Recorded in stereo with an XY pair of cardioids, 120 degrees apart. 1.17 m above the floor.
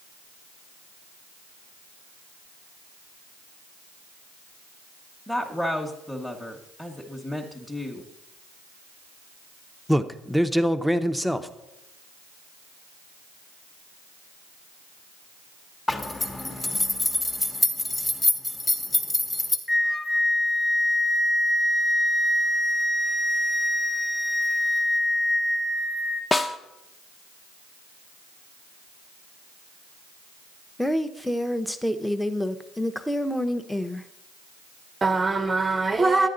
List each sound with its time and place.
5.3 s a woman speaking: 5° left, 1.2 m
9.9 s a man speaking: straight ahead, 0.7 m
15.9 s a zipper: 15° left, 1.1 m
19.7 s a flute: 5° left, 0.9 m
26.3 s a snare drum: 20° left, 0.8 m
30.8 s a woman speaking: 5° left, 0.8 m
35.0 s singing: 20° right, 0.7 m